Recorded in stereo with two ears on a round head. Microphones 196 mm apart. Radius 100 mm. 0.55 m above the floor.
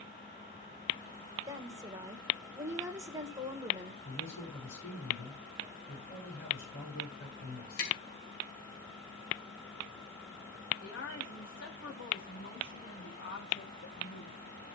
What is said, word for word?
Then, said I, when you ravage against the lumbermen... In this way of the steam engine, will probably have a stronger effect than this. The eye is inseparable from motion and the object that moves.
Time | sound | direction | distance
1.5 | a woman speaking | 15° right (ahead or behind) | 2 m
4.0 | a man speaking | 45° left (ahead or behind) | 9 m
7.8 | tapping | 45° left (ahead or behind) | 4.5 m
10.8 | a woman speaking | 60° left (ahead or behind) | 4 m